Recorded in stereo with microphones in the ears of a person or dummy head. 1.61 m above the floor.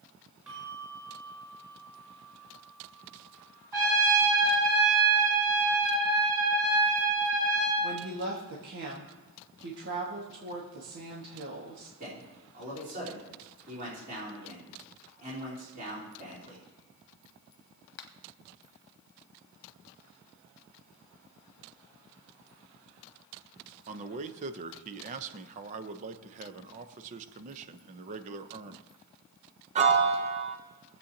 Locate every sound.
0.5 s a bell: 5° right (ahead or behind), 6 m
3.7 s a trumpet: 10° right (ahead or behind), 7 m
7.8 s a woman speaking: 70° right (ahead or behind), 1.8 m
12.0 s a man speaking: 40° right (ahead or behind), 4 m
18.0 s a finger snap: 55° left (ahead or behind), 1.0 m
23.9 s a man speaking: 45° right (ahead or behind), 0.9 m
29.8 s a piano: 30° right (ahead or behind), 0.8 m